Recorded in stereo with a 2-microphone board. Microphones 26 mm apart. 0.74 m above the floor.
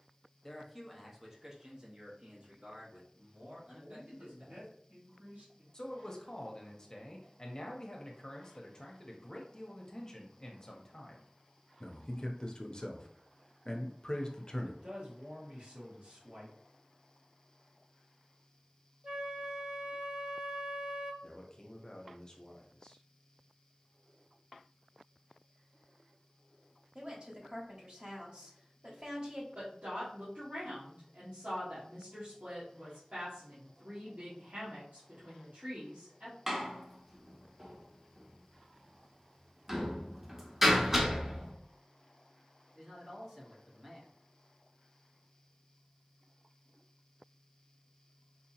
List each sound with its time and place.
0.4 s a man speaking: 10° left (ahead or behind), 1.0 m; by 4.7 s 70° right (ahead or behind), 2 m
3.8 s a man speaking: 75° right (ahead or behind), 2.5 m
5.7 s a man speaking: 25° left (ahead or behind), 0.7 m
11.8 s a man speaking: 30° left (ahead or behind), 0.6 m
14.6 s a man speaking: 45° right (ahead or behind), 1.5 m
19.0 s a flute: 35° right (ahead or behind), 0.8 m
21.2 s a man speaking: 30° left (ahead or behind), 0.8 m
26.9 s a woman speaking: 40° right (ahead or behind), 1.3 m
29.6 s a woman speaking: 65° right (ahead or behind), 1.5 m
36.5 s a door slam: 15° right (ahead or behind), 0.8 m
42.8 s a man speaking: 15° right (ahead or behind), 1.6 m